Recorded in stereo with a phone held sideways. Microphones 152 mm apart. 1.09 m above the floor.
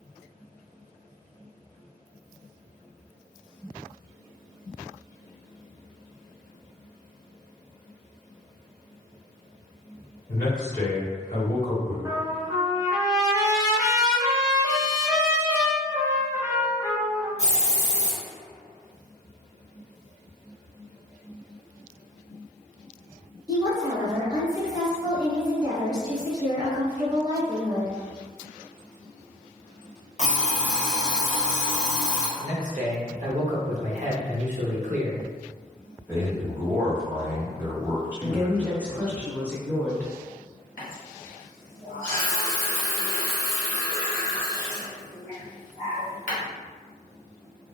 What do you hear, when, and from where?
10.3 s a man speaking: 60° left (ahead or behind), 1.2 m
12.1 s a trumpet: 25° right (ahead or behind), 0.7 m
17.4 s a hiss: 45° right (ahead or behind), 0.9 m
23.5 s a woman speaking: 25° right (ahead or behind), 0.8 m
30.2 s an alarm clock: 50° left (ahead or behind), 0.7 m
32.4 s a man speaking: 55° right (ahead or behind), 0.5 m
36.1 s a man speaking: 15° right (ahead or behind), 1.1 m
38.2 s a woman speaking: 10° left (ahead or behind), 0.6 m
40.8 s a running tap: 60° left (ahead or behind), 1.2 m